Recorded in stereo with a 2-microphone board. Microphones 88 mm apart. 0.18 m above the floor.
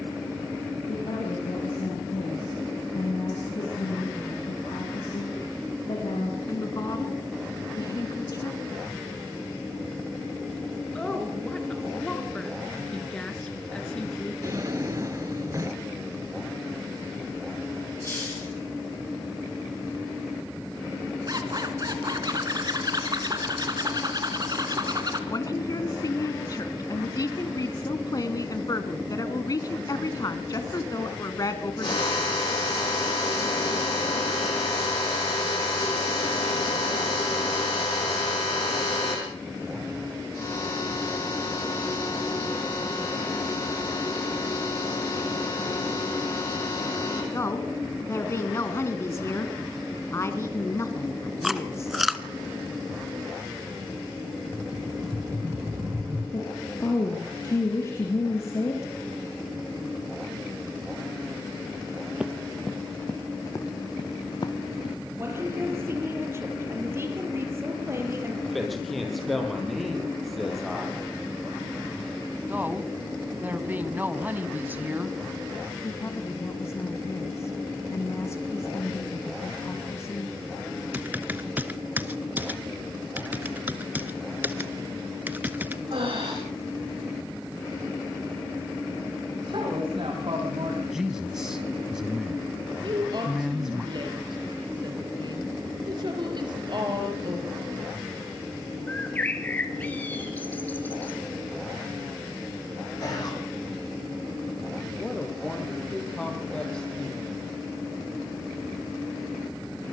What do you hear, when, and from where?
0.9 s a woman speaking: 60° left (ahead or behind), 8 m; by 6.4 s 80° left, 8.5 m
6.5 s a woman speaking: 40° left (ahead or behind), 2.5 m
10.9 s a woman speaking: 10° left (ahead or behind), 3 m
14.4 s a drawer: 35° right (ahead or behind), 1.2 m
18.0 s a hiss: 25° left (ahead or behind), 7.5 m
21.3 s a zipper: 45° right (ahead or behind), 2.5 m
25.3 s a woman speaking: 40° left (ahead or behind), 1.9 m
31.8 s a drill: 55° left (ahead or behind), 7.5 m
40.3 s a drill: 35° left (ahead or behind), 8.5 m
47.3 s a woman speaking: 30° left (ahead or behind), 2 m
51.4 s chewing: 5° right (ahead or behind), 1.2 m
54.5 s a rattle: 25° right (ahead or behind), 6 m
56.3 s a woman speaking: 30° left (ahead or behind), 5 m
62.2 s running footsteps: 10° right (ahead or behind), 1.2 m; by 65.0 s 60° left (ahead or behind), 2.5 m
65.2 s a woman speaking: 25° right (ahead or behind), 5.5 m
68.5 s a man speaking: centre (ahead or behind), 5.5 m
72.5 s a woman speaking: 20° right (ahead or behind), 1.3 m
75.8 s a woman speaking: 30° left (ahead or behind), 1.2 m
80.9 s typing on a keyboard: 20° right (ahead or behind), 1.0 m
85.9 s breathing: 70° right (ahead or behind), 8.5 m
89.5 s a woman speaking: 65° right (ahead or behind), 10 m
90.9 s a man speaking: 5° right (ahead or behind), 1.4 m
92.8 s a woman speaking: 50° right (ahead or behind), 4 m
98.9 s a bird: 20° left (ahead or behind), 3 m
103.0 s whispering: 45° left (ahead or behind), 8 m
105.0 s a woman speaking: 10° left (ahead or behind), 4.5 m